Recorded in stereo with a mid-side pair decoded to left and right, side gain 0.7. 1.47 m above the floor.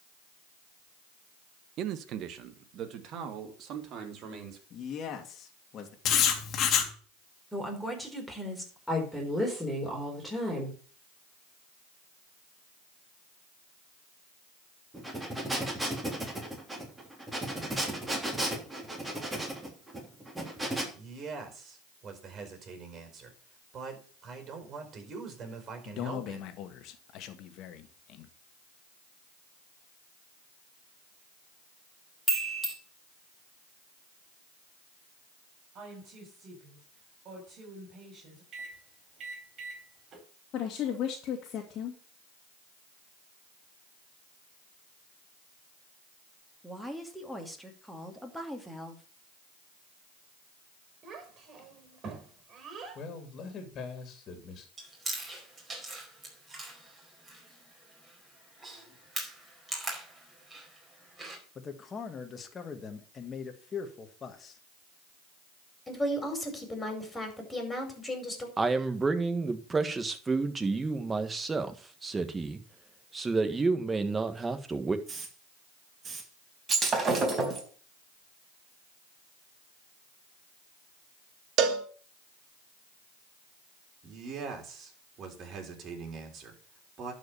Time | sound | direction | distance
1.8 | a man speaking | 50° right | 1.1 m
4.7 | a man speaking | 40° left | 2 m
6.0 | writing | 45° left | 2 m
7.5 | a woman speaking | 5° right | 4.5 m
8.9 | a woman speaking | 5° left | 4 m
14.9 | breathing | 10° right | 3 m
20.9 | a man speaking | 40° right | 4.5 m
25.9 | a man speaking | 55° left | 1.6 m
32.3 | a chime | 5° right | 3 m
35.8 | a woman speaking | 45° right | 4.5 m
38.5 | a microwave | 45° right | 4 m
40.5 | a woman speaking | 45° left | 2 m
46.6 | a woman speaking | straight ahead | 2.5 m
51.0 | a child speaking | 40° right | 4.5 m
53.0 | a man speaking | 40° left | 2.5 m
54.8 | chewing | 20° right | 4.5 m
61.5 | a man speaking | 25° left | 1.6 m
65.9 | a woman speaking | 10° left | 5 m
68.6 | a man speaking | 20° right | 1.5 m
75.1 | a hiss | 25° right | 2.5 m
76.7 | breaking glass | 30° right | 4.5 m
81.6 | a cowbell | 50° right | 1.8 m
84.0 | a man speaking | 40° right | 4 m